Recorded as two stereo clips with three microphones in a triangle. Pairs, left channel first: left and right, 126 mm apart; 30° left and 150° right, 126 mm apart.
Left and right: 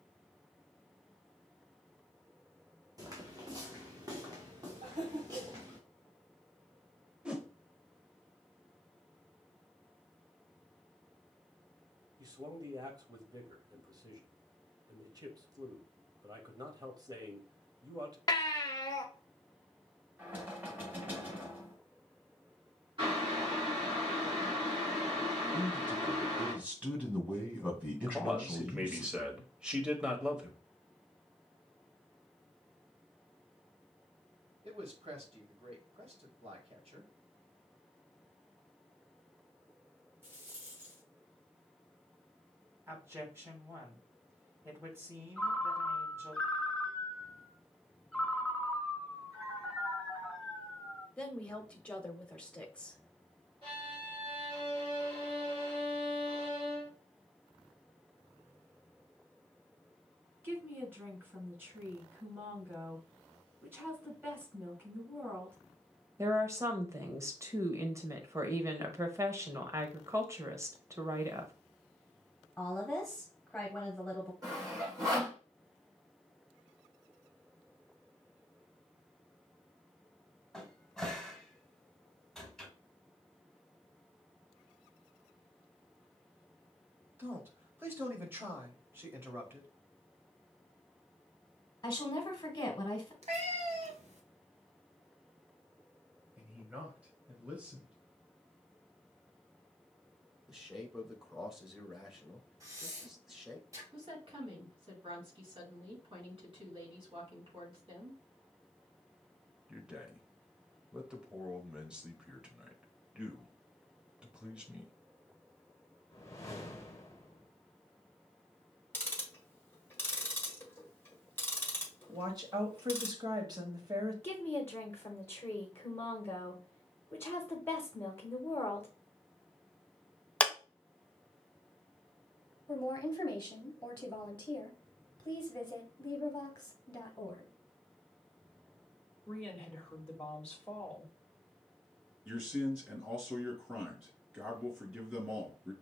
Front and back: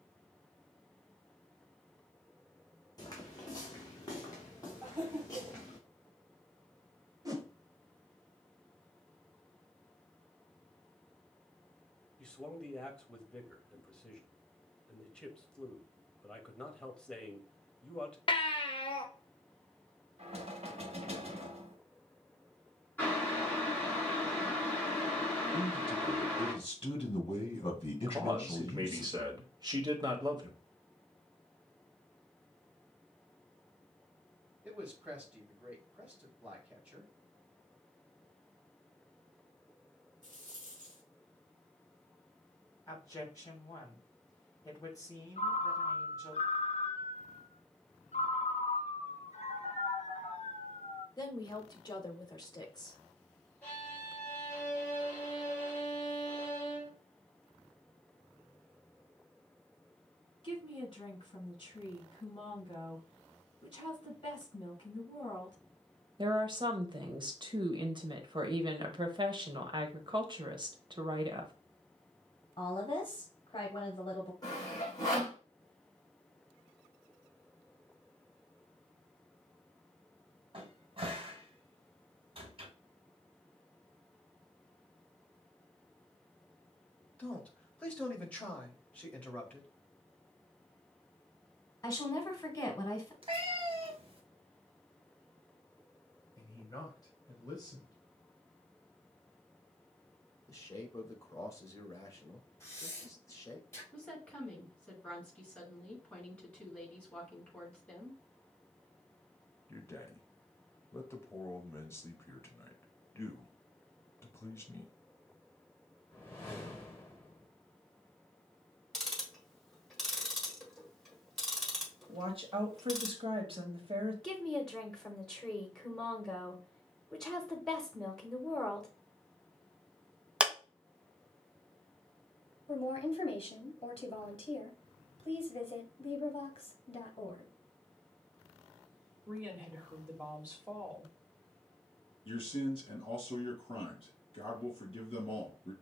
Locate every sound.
3.0 s footsteps: 30° right, 1.6 m
4.8 s laughter: 75° right, 2 m
7.2 s a whoosh: 165° right, 0.9 m
12.2 s a man speaking: 50° right, 1.2 m
18.3 s a baby crying: 50° left, 0.8 m
20.2 s knocking: 165° right, 1.4 m
23.0 s boiling: 45° right, 3 m
25.5 s a man speaking: 10° right, 2.5 m
28.1 s a man speaking: 170° right, 1.4 m
34.6 s a man speaking: 75° right, 2.5 m
40.2 s a rattle: 20° right, 3 m
42.9 s a man speaking: 25° right, 2.5 m
45.4 s a ringtone: 5° left, 1.7 m
51.2 s a woman speaking: 15° left, 1.0 m
53.6 s a violin: 45° right, 3.5 m
60.4 s a woman speaking: 15° right, 3 m
66.2 s a woman speaking: 140° right, 1.0 m
72.6 s a woman speaking: straight ahead, 1.7 m
74.4 s sawing: 30° right, 4 m
80.5 s a cupboard door: 175° left, 1.3 m
87.2 s a man speaking: 40° right, 1.5 m
91.8 s a woman speaking: 70° left, 1.2 m
93.2 s a cat meowing: 110° right, 1.4 m
96.4 s a man speaking: 15° right, 1.8 m
100.5 s a man speaking: 5° right, 1.3 m
102.6 s breathing: 35° right, 2 m
103.9 s a woman speaking: 50° right, 3.5 m
109.7 s a man speaking: 15° right, 1.3 m
116.1 s a whoosh: 80° left, 1.1 m
118.9 s ticking: 115° left, 1.5 m
122.1 s a woman speaking: 135° right, 1.7 m
124.2 s a woman speaking: 110° left, 1.2 m
130.4 s a clap: 150° left, 0.6 m
132.7 s a woman speaking: 30° left, 1.2 m
139.3 s a woman speaking: 160° left, 1.4 m
142.2 s a man speaking: 15° right, 4 m